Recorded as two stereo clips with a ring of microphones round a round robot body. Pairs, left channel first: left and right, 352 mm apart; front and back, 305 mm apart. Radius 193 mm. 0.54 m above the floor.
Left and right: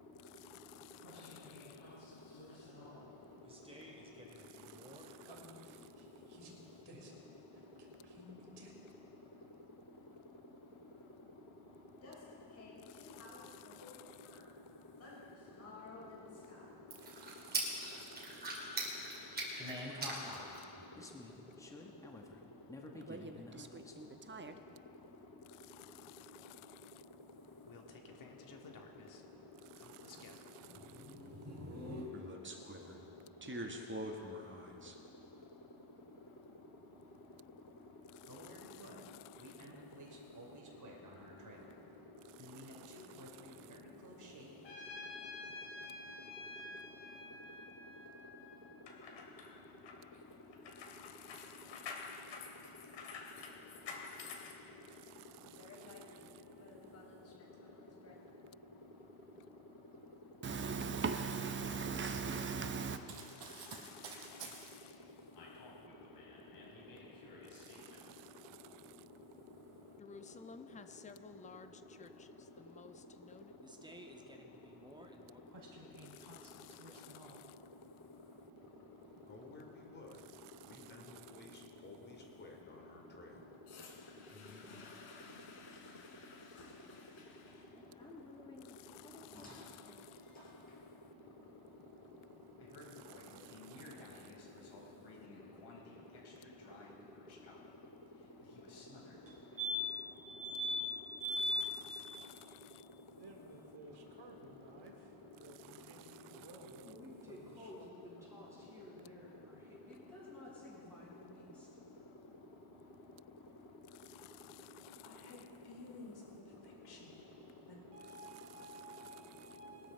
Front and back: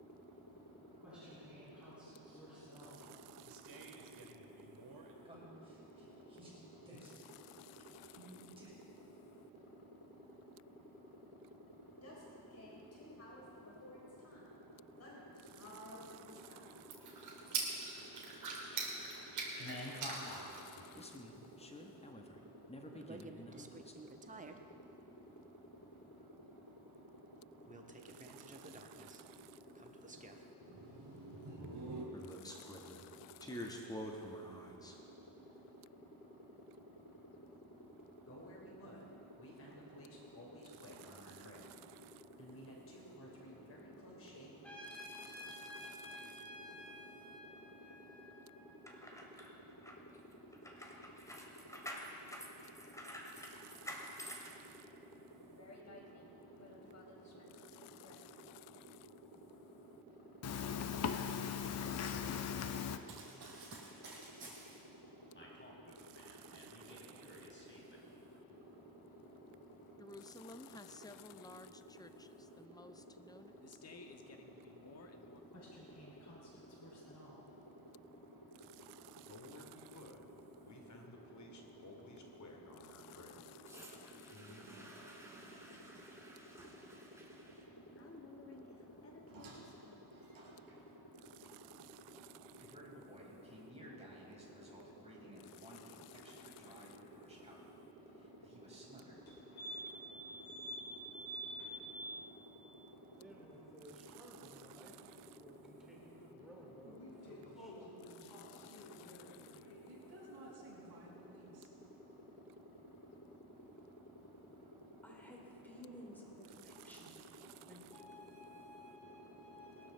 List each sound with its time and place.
1.0 s a woman speaking: 95° left, 6 m
3.4 s a man speaking: 165° right, 2 m
5.2 s a man speaking: 105° right, 3 m
12.0 s a woman speaking: 40° left, 3.5 m
16.9 s chewing: 155° right, 2.5 m
19.6 s a man speaking: 10° right, 3 m
21.0 s a man speaking: 25° left, 1.2 m
22.9 s a woman speaking: 130° right, 0.8 m
27.7 s a man speaking: 115° left, 1.5 m
30.6 s laughter: 140° right, 3.5 m
32.1 s a man speaking: 70° right, 1.4 m
38.3 s a man speaking: 50° right, 2.5 m
44.6 s a trumpet: 85° left, 3 m
48.9 s keys jangling: 80° left, 1.9 m
55.5 s a woman speaking: 40° left, 3 m
60.4 s a zipper: 35° right, 0.6 m
63.1 s running footsteps: 135° right, 1.4 m; by 64.8 s 105° right, 2 m
65.3 s a man speaking: 55° left, 3.5 m
70.0 s a woman speaking: 60° left, 0.6 m
73.6 s a man speaking: 15° right, 1.0 m
75.5 s a woman speaking: 50° right, 3.5 m
79.3 s a man speaking: 30° left, 2 m
83.7 s a toilet flushing: 100° left, 2.5 m
87.8 s a woman speaking: 15° left, 1.4 m
89.3 s a squeak: 160° left, 4 m
92.6 s a man speaking: 110° left, 4 m
99.3 s a fire alarm: 40° right, 4 m
103.2 s a man speaking: 90° right, 1.8 m
106.8 s a woman speaking: 10° right, 5 m
109.9 s a woman speaking: 175° left, 5.5 m
115.0 s a woman speaking: 85° left, 3 m
117.9 s a violin: 75° right, 2.5 m